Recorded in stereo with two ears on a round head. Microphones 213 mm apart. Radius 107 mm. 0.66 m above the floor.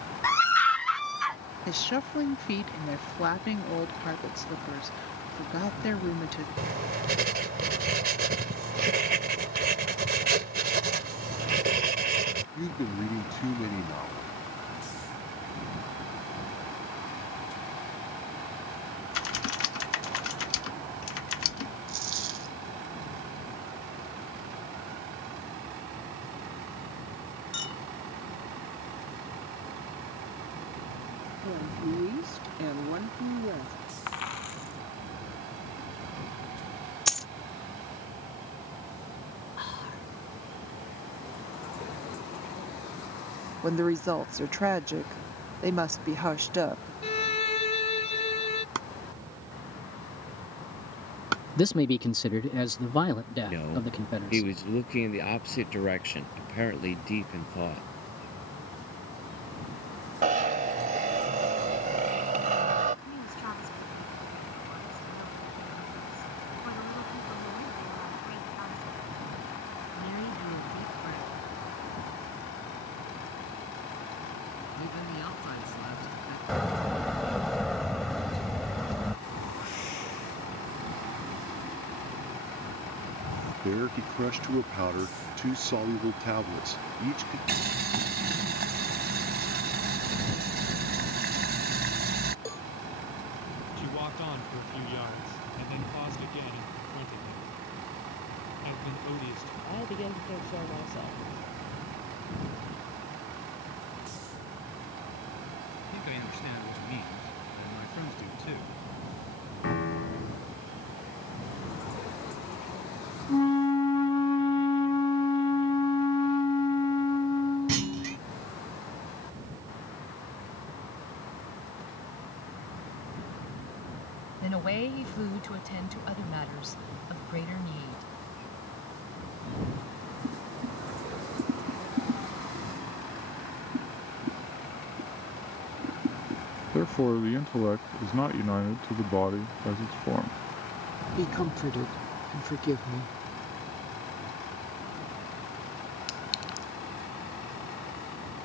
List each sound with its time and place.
0.2 s a scream: 10° left (ahead or behind); by 1.4 s 5° right (ahead or behind)
1.7 s a woman speaking: 45° left (ahead or behind)
6.6 s writing: 40° right (ahead or behind)
12.6 s a man speaking: 15° left (ahead or behind)
19.1 s typing on a keyboard: 60° left (ahead or behind)
21.9 s a dropped coin: 55° right (ahead or behind)
27.5 s a clink: 20° left (ahead or behind)
31.4 s a woman speaking: 55° right (ahead or behind)
34.1 s a dropped coin: 85° left
37.1 s a dropped coin: centre (ahead or behind)
39.6 s whispering: 50° left (ahead or behind)
43.6 s a woman speaking: 10° right (ahead or behind)
47.0 s a violin: 25° left (ahead or behind)
48.8 s chopping: 65° right (ahead or behind)
51.6 s a man speaking: 15° left (ahead or behind)
53.5 s a man speaking: 40° left (ahead or behind)
60.2 s a zipper: 35° right (ahead or behind)
63.0 s a woman speaking: 80° left
70.0 s a woman speaking: 80° left
74.8 s a man speaking: 70° left (ahead or behind)
76.5 s a door slam: centre (ahead or behind)
79.3 s a whoosh: 85° left
83.6 s a man speaking: 40° right (ahead or behind)
87.5 s boiling: 45° right (ahead or behind)
92.5 s a cowbell: 10° left (ahead or behind)
93.8 s a man speaking: 80° left
99.6 s a woman speaking: 35° left (ahead or behind)
105.9 s a man speaking: 80° left
109.6 s a piano: 50° left (ahead or behind)
113.3 s a flute: 20° left (ahead or behind)
117.7 s a clunk: 60° right (ahead or behind)
124.4 s a woman speaking: 55° left (ahead or behind)
130.2 s boiling: 55° right (ahead or behind)
136.7 s a man speaking: 10° left (ahead or behind)
141.2 s a woman speaking: 15° left (ahead or behind)
146.1 s a clink: 65° left (ahead or behind)